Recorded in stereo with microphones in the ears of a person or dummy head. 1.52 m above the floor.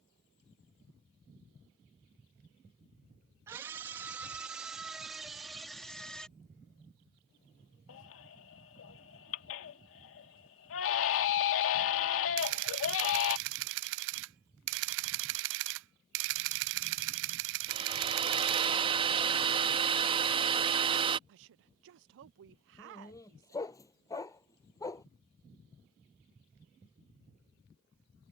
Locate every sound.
3.5 s a scream: 15° right (ahead or behind); by 6.3 s 5° left (ahead or behind)
7.9 s a baby crying: 80° left
12.4 s a camera shutter: 80° right
17.7 s a hair dryer: 30° right (ahead or behind)
21.3 s a woman speaking: 70° right (ahead or behind)
22.8 s a dog barking: 20° left (ahead or behind)